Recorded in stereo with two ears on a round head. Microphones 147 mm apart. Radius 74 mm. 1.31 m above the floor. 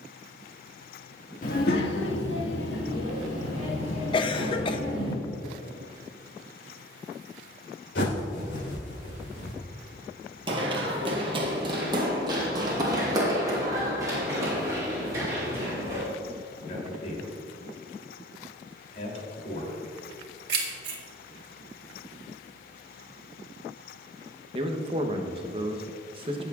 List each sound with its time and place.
1.4 s a child speaking: 50° left (ahead or behind), 1.9 m; by 5.1 s 35° left (ahead or behind), 5.5 m
4.1 s a cough: 30° left (ahead or behind), 0.7 m
8.0 s a bird: 75° left (ahead or behind), 4 m
10.5 s running footsteps: 30° right (ahead or behind), 1.5 m; by 16.0 s 15° right (ahead or behind), 5.5 m
16.7 s a man speaking: 45° left (ahead or behind), 3 m
20.5 s keys jangling: 65° right (ahead or behind), 1.8 m
24.5 s a man speaking: 30° right (ahead or behind), 0.9 m